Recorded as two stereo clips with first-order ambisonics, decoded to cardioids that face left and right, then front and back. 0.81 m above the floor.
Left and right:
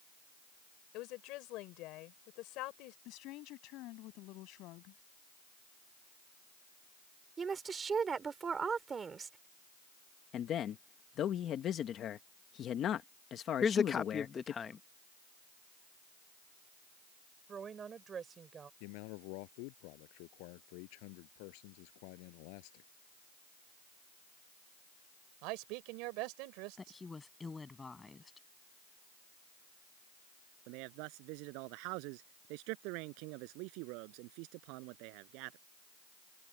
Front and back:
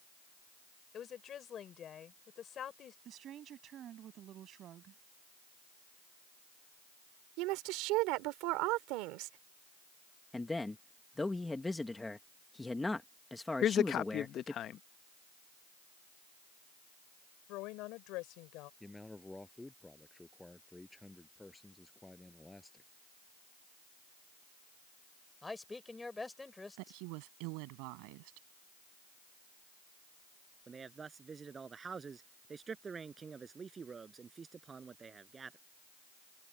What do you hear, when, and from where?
0.9 s a woman speaking: 60° left
3.0 s a woman speaking: 125° left
7.4 s a woman speaking: 160° right
10.3 s a man speaking: 75° left
13.6 s a man speaking: 30° left
17.5 s a woman speaking: 25° right
18.8 s a man speaking: 85° left
25.4 s a man speaking: 80° right
26.8 s a woman speaking: 170° left
30.7 s a man speaking: 105° right